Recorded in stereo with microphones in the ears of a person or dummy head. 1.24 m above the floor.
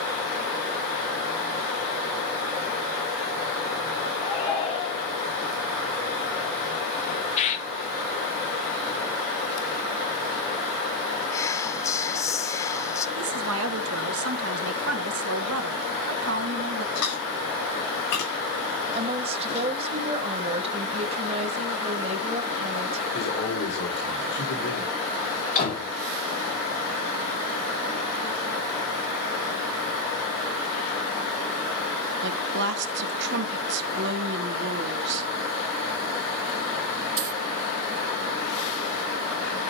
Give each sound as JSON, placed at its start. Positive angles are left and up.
{"t": 4.2, "sound": "a shout", "side_deg": 30, "distance_m": 3.5}
{"t": 7.4, "sound": "a bird", "side_deg": 40, "distance_m": 0.8}
{"t": 11.3, "sound": "whispering", "side_deg": 15, "distance_m": 0.7}
{"t": 13.2, "sound": "a woman speaking", "side_deg": -75, "distance_m": 1.2}
{"t": 16.9, "sound": "chewing", "side_deg": 65, "distance_m": 6.0}
{"t": 18.9, "sound": "a woman speaking", "side_deg": -35, "distance_m": 1.3}
{"t": 23.1, "sound": "a man speaking", "side_deg": 65, "distance_m": 4.0}
{"t": 25.6, "sound": "a door slam", "side_deg": 50, "distance_m": 4.5}
{"t": 32.2, "sound": "a woman speaking", "side_deg": -65, "distance_m": 1.2}
{"t": 37.2, "sound": "a dropped coin", "side_deg": -35, "distance_m": 1.7}